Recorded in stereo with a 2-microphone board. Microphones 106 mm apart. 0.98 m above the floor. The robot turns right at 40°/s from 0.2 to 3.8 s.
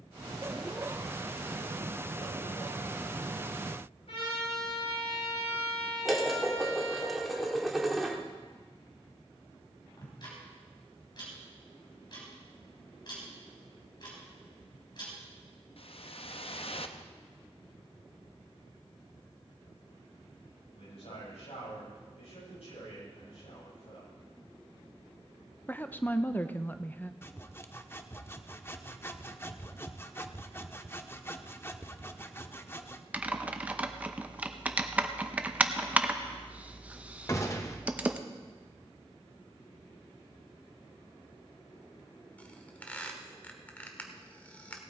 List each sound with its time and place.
4.1 s a trumpet: 75° left (ahead or behind), 6 m
6.0 s dishes clattering: centre (ahead or behind), 1.7 m
10.0 s ticking: 45° left (ahead or behind), 4.5 m
15.8 s a whoosh: 60° left (ahead or behind), 0.7 m
20.7 s a man speaking: 80° left, 7 m
25.7 s a woman speaking: 15° left (ahead or behind), 0.6 m
27.2 s sawing: 25° left (ahead or behind), 0.6 m
33.1 s typing on a keyboard: 15° right (ahead or behind), 0.7 m
37.3 s a gunshot: 30° left (ahead or behind), 1.0 m
42.4 s a squeak: 15° left (ahead or behind), 1.4 m